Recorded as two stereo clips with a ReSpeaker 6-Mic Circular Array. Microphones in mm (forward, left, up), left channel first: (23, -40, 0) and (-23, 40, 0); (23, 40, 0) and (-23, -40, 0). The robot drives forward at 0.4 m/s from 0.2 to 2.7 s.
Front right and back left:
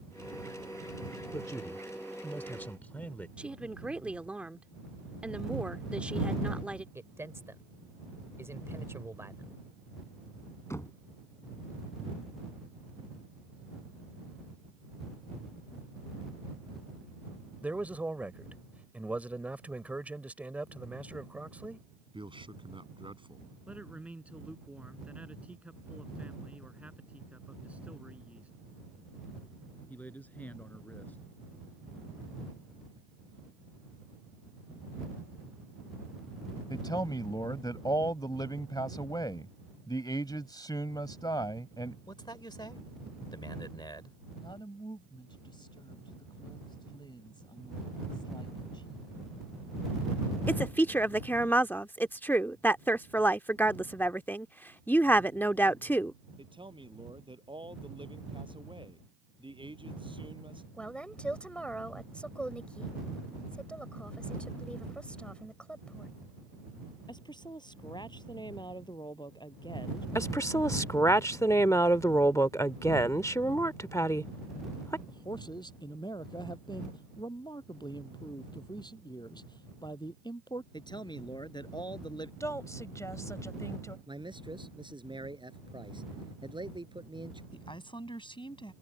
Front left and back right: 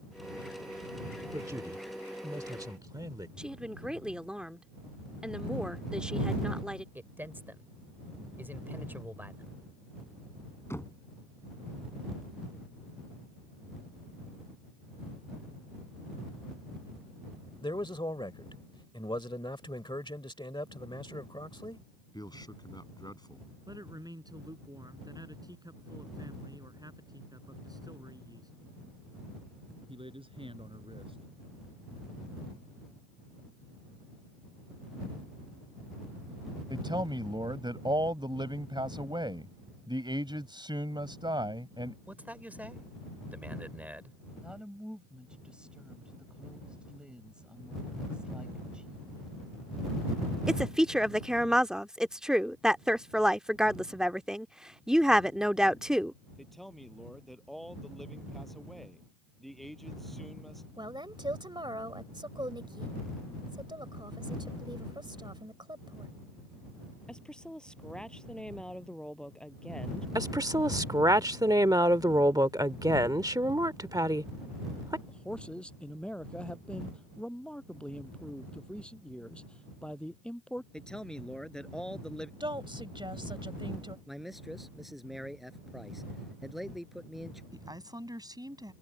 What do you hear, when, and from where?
1.3 s a man speaking: 85° right; by 3.3 s 125° right
3.4 s a woman speaking: 175° left
7.0 s a man speaking: 175° left
10.7 s knocking: straight ahead
17.6 s a man speaking: 50° left
22.1 s a man speaking: 100° left
23.7 s a man speaking: 165° right
29.9 s a man speaking: 135° right
36.7 s a man speaking: 100° right
42.1 s a man speaking: 55° right
44.4 s a woman speaking: 45° right
50.5 s a woman speaking: 55° right
56.4 s a man speaking: 145° left
60.8 s a woman speaking: 135° right
67.1 s a woman speaking: 25° right
70.2 s a woman speaking: 100° right
75.1 s a man speaking: 20° right
80.7 s a man speaking: 25° right
82.4 s a woman speaking: 110° right
84.1 s a man speaking: 150° left
87.5 s a woman speaking: 80° right